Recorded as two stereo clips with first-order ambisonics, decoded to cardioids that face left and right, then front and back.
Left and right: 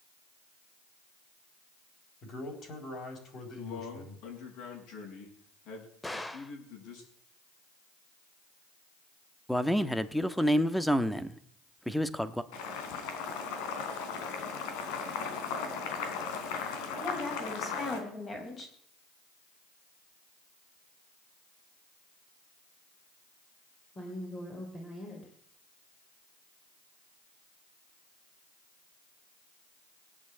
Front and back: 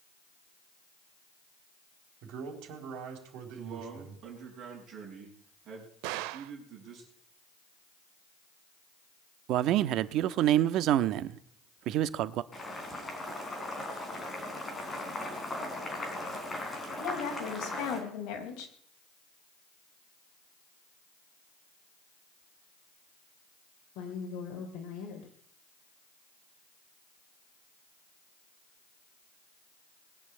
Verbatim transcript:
The girl turned her eyes toward the Englishman. The long underground journey had completed the distance. Gauvain had a beautiful name of his own then, for he was called Gua... No record was found of the marriage. Finding the door open, I entered.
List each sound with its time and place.
2.2 s a man speaking: 145° left, 4 m
3.6 s a man speaking: 125° left, 6 m
6.0 s a gunshot: 175° left, 0.7 m
9.5 s a man speaking: straight behind, 0.7 m
12.5 s boiling: 80° left, 3.5 m
17.0 s a woman speaking: 20° left, 4.5 m
23.9 s a woman speaking: 20° left, 3 m